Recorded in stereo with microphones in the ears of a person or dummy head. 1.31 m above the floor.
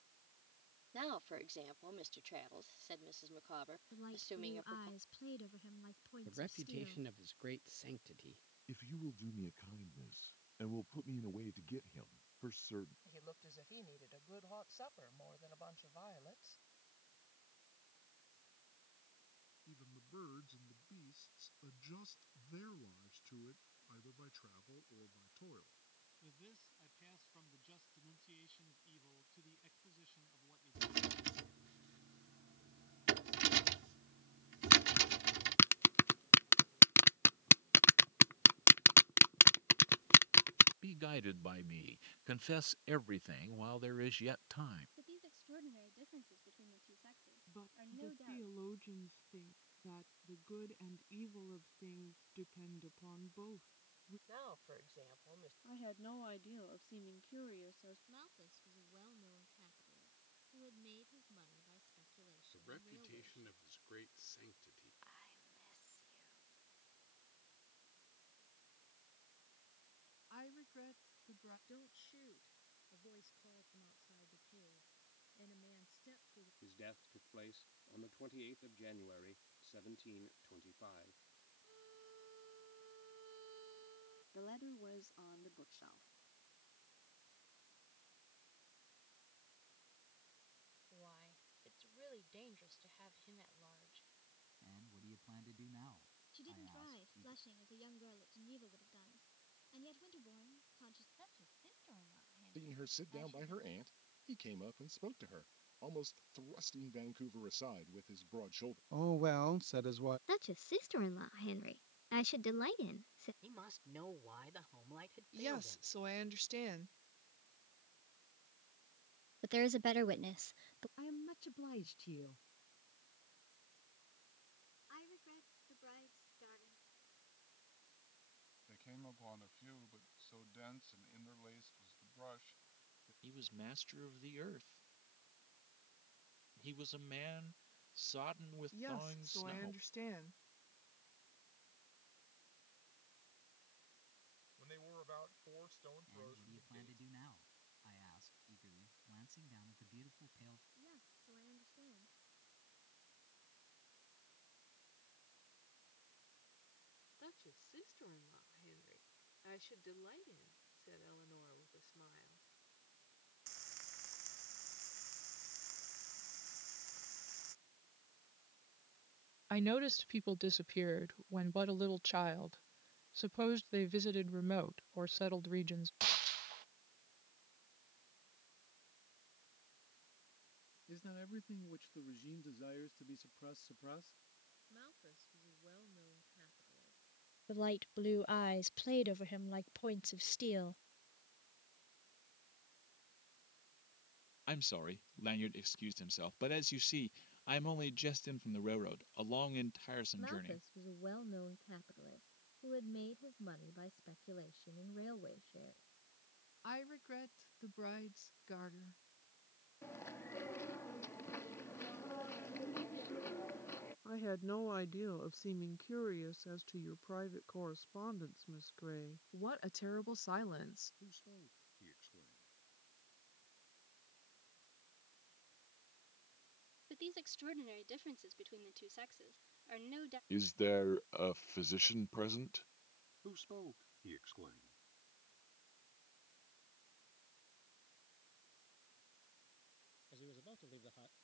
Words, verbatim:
Now, for example, Mister Traddles, said Missus Micawber, assuming a propo- eyes played over him like points the reputation of, of his great sanctity. If you will do me a kindness, and will put me in a way to get him, for certain. He looked as if he needed a good hot supper more than a bunch of violets. Even the birds and the beasts adjust their lives to it, either by travel or by toil. With this, I pass from the just denunciation of evil to the exposition of what is evil. Be guided by me. Confess everything while there is yet time. But these extraordinary differences between the two sexes but are no doubt... But the theologians think that the good and evil of things depend upon both. Now, for example, Mister I had no idea of seeming curious as... Malthus was a well-known capitalist who had made his money by speculation. The reputation of his great sanctity. I miss you. I regret the dry... Don't shoot, a voice called from outside the cave, and a man stepped through the... His death took place on the twenty-eighth of January, seventeen twenty-five. The letter was on the bookshelf. Why, it's really dangerous to have him at large. And what do you plan to do now? She didn't try, flushing as a young girl at Geneva would have done. And yet Winterbourne, conscious that's his sister-in-law. Seeing her sit down by her aunt, he came up and spoke to her, almost thrusting Vancouver aside with his broad shoulder. Oh, well, said his wife. That's his sister-in-law, Henry. I should delight in. So he must know why the home light had failed Yes, him. So I understand. But there is a better witness. But I am much obliged to you. I regret the bride's daughter. They came upon a few, but so dense and interlaced was the brush. He was master of the earth. He was a man sodden with yes, thawing so snow. Yes, so I understand. When they were about four stone throws from the gate. What do you plan to do now? I asked eagerly, glancing down at the beautiful pale... Yes, so I understand. That's your sister-in-law, Henry. I should delight in, said Eleanor with a smile. I noticed people disappeared when but a little child. Supposed they visited remote or settled regions. Is not everything which the regime desires to be suppressed suppressed? Malthus was a well-known capitalist. The light blue eyes played over him like points of steel. I'm sorry, Lanyard excused himself, but as you see, I am only just in from the railroad, a long and tiresome Malthus journey. Malthus was a well-known capitalist who had made his money by speculation in railway shares. I regret the bride's garter. I had no idea of seeming curious as to your private correspondence, Miss Gray. What a terrible silence. Who spoke? He exclaimed. But these extraordinary differences between the two sexes are no doubt... Is there a physician present? Who spoke? He exclaimed. As he was about to leave the hut,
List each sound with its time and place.
0.9 s a woman speaking: 45° right (ahead or behind)
3.9 s a woman speaking: 75° left (ahead or behind)
6.2 s a man speaking: 50° right (ahead or behind)
8.7 s a man speaking: 15° left (ahead or behind)
13.1 s a woman speaking: 15° left (ahead or behind)
19.7 s a man speaking: 80° left
26.2 s a man speaking: centre (ahead or behind)
30.8 s a rattle: 80° right
34.7 s tapping: 15° left (ahead or behind)
40.8 s a man speaking: 75° right (ahead or behind)
45.0 s a woman speaking: 85° right
47.5 s a woman speaking: 10° left (ahead or behind)
54.3 s a woman speaking: 35° right (ahead or behind)
55.6 s a woman speaking: 35° left (ahead or behind)
58.1 s a woman speaking: 40° right (ahead or behind)
62.5 s a man speaking: 80° left
65.0 s whispering: centre (ahead or behind)
70.3 s a woman speaking: 75° left (ahead or behind)
71.7 s a woman speaking: 70° left (ahead or behind)
76.6 s a man speaking: 65° left (ahead or behind)
81.6 s a violin: 85° right
84.3 s a woman speaking: 80° left
90.9 s a woman speaking: 5° right (ahead or behind)
94.6 s a man speaking: 25° right (ahead or behind)
96.3 s a woman speaking: 25° left (ahead or behind)
101.2 s a woman speaking: 5° left (ahead or behind)
102.5 s a man speaking: 30° right (ahead or behind)
108.9 s a man speaking: 70° right (ahead or behind)
110.3 s a woman speaking: 75° left (ahead or behind)
113.4 s a man speaking: 15° right (ahead or behind)
115.3 s a woman speaking: 45° right (ahead or behind)
119.4 s a woman speaking: 50° right (ahead or behind)
121.0 s a woman speaking: 70° left (ahead or behind)
124.9 s a woman speaking: 85° left
128.7 s a man speaking: 5° left (ahead or behind)
133.2 s a man speaking: 50° right (ahead or behind)
138.7 s a woman speaking: 15° left (ahead or behind)
144.6 s a man speaking: 70° right (ahead or behind)
146.1 s a man speaking: 70° right (ahead or behind)
150.8 s a woman speaking: 65° right (ahead or behind)
157.2 s a woman speaking: 70° left (ahead or behind)
163.5 s frying: 70° right (ahead or behind)
169.5 s a woman speaking: 20° right (ahead or behind)
176.0 s a gunshot: 55° right (ahead or behind)
180.9 s a man speaking: 50° left (ahead or behind)
184.7 s a woman speaking: 65° right (ahead or behind)
187.5 s a woman speaking: 50° left (ahead or behind)
194.5 s a man speaking: 50° left (ahead or behind)
200.2 s a woman speaking: 75° left (ahead or behind)
206.6 s a woman speaking: 75° left (ahead or behind)
209.8 s chewing: 15° left (ahead or behind)
214.1 s a woman speaking: 15° left (ahead or behind)
219.3 s a woman speaking: 70° left (ahead or behind)
221.0 s a man speaking: 55° left (ahead or behind)
226.9 s a woman speaking: 55° right (ahead or behind)
230.3 s a man speaking: 15° left (ahead or behind)
233.2 s a man speaking: 40° right (ahead or behind)
240.1 s a man speaking: 30° left (ahead or behind)